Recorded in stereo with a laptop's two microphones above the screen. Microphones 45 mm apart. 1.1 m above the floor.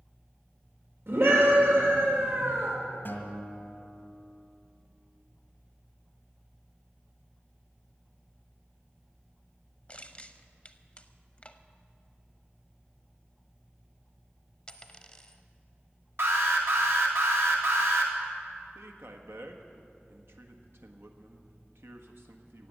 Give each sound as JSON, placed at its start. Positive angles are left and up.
{"t": 1.1, "sound": "a scream", "side_deg": -65, "distance_m": 4.5}
{"t": 3.0, "sound": "a guitar", "side_deg": 50, "distance_m": 1.8}
{"t": 9.9, "sound": "crushing", "side_deg": 30, "distance_m": 0.5}
{"t": 14.7, "sound": "a dropped coin", "side_deg": 20, "distance_m": 0.9}
{"t": 16.2, "sound": "an alarm", "side_deg": -70, "distance_m": 2.0}
{"t": 18.8, "sound": "a man speaking", "side_deg": -70, "distance_m": 1.6}